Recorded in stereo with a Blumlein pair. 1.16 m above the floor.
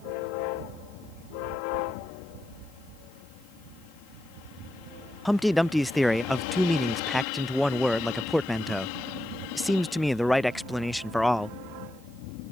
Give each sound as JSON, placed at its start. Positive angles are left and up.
{"t": 5.2, "sound": "a man speaking", "azimuth_deg": 5}